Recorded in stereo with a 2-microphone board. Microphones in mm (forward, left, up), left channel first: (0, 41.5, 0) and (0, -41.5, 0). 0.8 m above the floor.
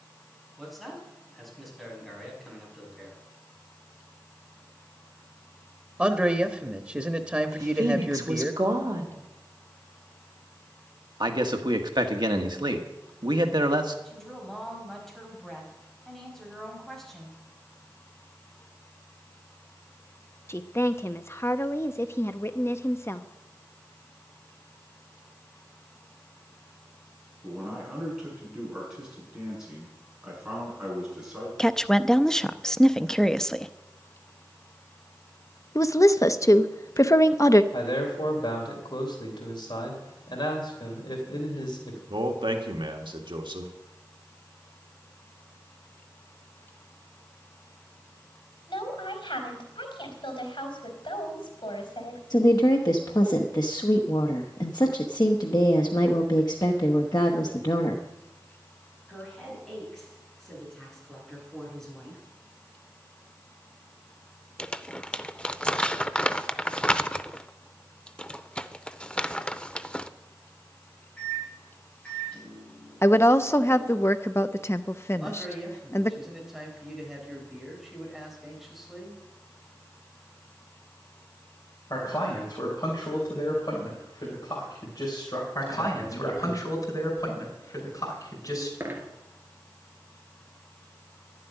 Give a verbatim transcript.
What's that? asked Miss Berengaria, coming up to the pair. Andrei Yefimych, isn't it time for you to have your beer? Phoenix was gone. I guess if we expect again in his sleep, we had better let... She drew a long mud turtle breath and answered her own question. She thanked him as heartily as if he had written it himself. When I undertook to do artistic dancing, I found I was decided... Ketch went down the shop, sniffing curiously. He was listless, too, preferring other... I therefore bowed closely to his side and asked him if it is... If... Oh, thank you, ma'am, said Joseph. No, I haven't. I can't build a house with those, Flora said. So they drank this pleasant, this sweet water, and such it seemed to be as might well be expected where God was the donor. Her head aches, said the tax collector for his wife. I would also have the work about the temple finished. Andrei Yefimych, and the... Isn't it time for you to have your beer? She would ask anxiously. Our clients were punctual to their appointment, for the clock had just struck. Our clients were punctual to their appointment, for the clock had just struck.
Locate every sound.
0.6 s a man speaking: centre (ahead or behind), 5.5 m
6.0 s a man speaking: 15° right (ahead or behind), 0.9 m
7.5 s a woman speaking: 50° right (ahead or behind), 2.5 m
11.2 s a man speaking: 60° right (ahead or behind), 1.5 m
14.1 s a woman speaking: 5° left (ahead or behind), 5 m
20.5 s a woman speaking: 30° left (ahead or behind), 0.6 m
27.4 s a man speaking: 10° right (ahead or behind), 7.5 m
31.6 s a woman speaking: 5° left (ahead or behind), 0.6 m
35.8 s a woman speaking: 40° left (ahead or behind), 0.7 m
37.7 s a man speaking: 70° left (ahead or behind), 3 m
42.1 s a man speaking: 75° right (ahead or behind), 1.7 m
48.7 s a woman speaking: 85° left, 4 m
52.3 s a woman speaking: 55° left (ahead or behind), 1.0 m
59.1 s a woman speaking: 5° left (ahead or behind), 8.5 m
64.6 s crumpling: 15° left (ahead or behind), 0.6 m
71.2 s a microwave: 15° left (ahead or behind), 5 m
73.0 s a woman speaking: 30° left (ahead or behind), 0.5 m
75.2 s a man speaking: 5° right (ahead or behind), 5 m
81.9 s a man speaking: 45° left (ahead or behind), 3.5 m
85.5 s a man speaking: 45° left (ahead or behind), 5 m
88.8 s a dropped coin: 30° right (ahead or behind), 2.5 m